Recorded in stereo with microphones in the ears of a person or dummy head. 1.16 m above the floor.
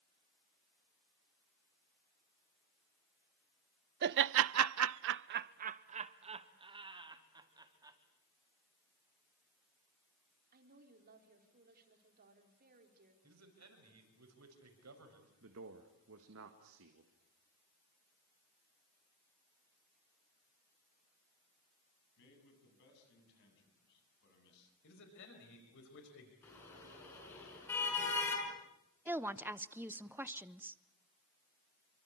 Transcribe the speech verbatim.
The door was not sealed. Made with the best intentions, but a mistake. It is an enemy with which a... They'll want to ask you some questions.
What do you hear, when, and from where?
4.0 s laughter: 55° right (ahead or behind), 0.6 m; by 8.0 s 15° right (ahead or behind), 2.0 m
10.5 s a woman speaking: 50° right (ahead or behind), 4 m
13.2 s a man speaking: 85° right, 6 m
15.4 s a man speaking: 70° right (ahead or behind), 1.9 m
22.2 s a man speaking: 65° left (ahead or behind), 8 m
24.8 s a man speaking: 65° left (ahead or behind), 5 m
26.4 s a car horn: 15° left (ahead or behind), 6.5 m
29.1 s a woman speaking: 5° right (ahead or behind), 0.6 m